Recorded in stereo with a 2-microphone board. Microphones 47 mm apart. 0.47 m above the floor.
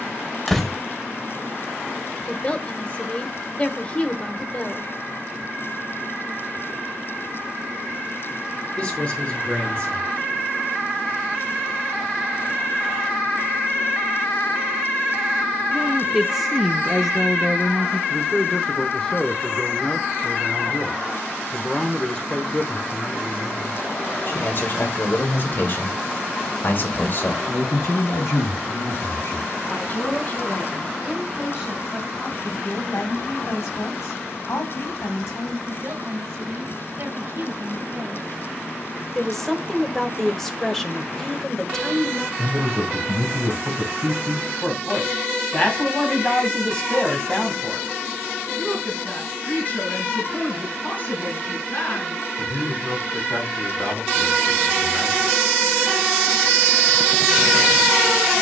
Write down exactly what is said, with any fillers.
They built in the city, therefore he was going to build. This was his grandson. Well, it seemed as though there were no... It was very difficult to say if they're going up or downhill. The barometer is quite different from every level. She answered after a little hesitation. I suppose so. I will continue my journey to my fellowship. By George Lane, impatient for talk with Lord Lavington Rosebuds, all three found telling who built on the city, therefore he was going to build. There was something about the expression of even the tiny numbers of the committee of put the three feet for a foot. That's what one who dies in despair is bound for. Look at that creature and suppose it possible if you can. But he was not protected the battlefield.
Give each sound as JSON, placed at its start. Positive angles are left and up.
{"t": 0.5, "sound": "a door slam", "side_deg": 5, "distance_m": 1.1}
{"t": 2.3, "sound": "a woman speaking", "side_deg": 25, "distance_m": 1.2}
{"t": 8.8, "sound": "a man speaking", "side_deg": 20, "distance_m": 4.0}
{"t": 15.7, "sound": "a woman speaking", "side_deg": 0, "distance_m": 0.7}
{"t": 18.1, "sound": "a man speaking", "side_deg": 15, "distance_m": 1.2}
{"t": 24.3, "sound": "a man speaking", "side_deg": 50, "distance_m": 2.0}
{"t": 27.5, "sound": "a man speaking", "side_deg": 75, "distance_m": 5.0}
{"t": 29.7, "sound": "a woman speaking", "side_deg": 35, "distance_m": 3.5}
{"t": 31.0, "sound": "a woman speaking", "side_deg": -20, "distance_m": 3.0}
{"t": 32.4, "sound": "a woman speaking", "side_deg": 70, "distance_m": 4.0}
{"t": 35.6, "sound": "a woman speaking", "side_deg": -60, "distance_m": 2.5}
{"t": 39.1, "sound": "a woman speaking", "side_deg": 5, "distance_m": 1.6}
{"t": 42.4, "sound": "a man speaking", "side_deg": -45, "distance_m": 2.5}
{"t": 44.6, "sound": "a man speaking", "side_deg": 20, "distance_m": 3.0}
{"t": 48.6, "sound": "a woman speaking", "side_deg": 30, "distance_m": 5.0}
{"t": 52.4, "sound": "a man speaking", "side_deg": 30, "distance_m": 3.5}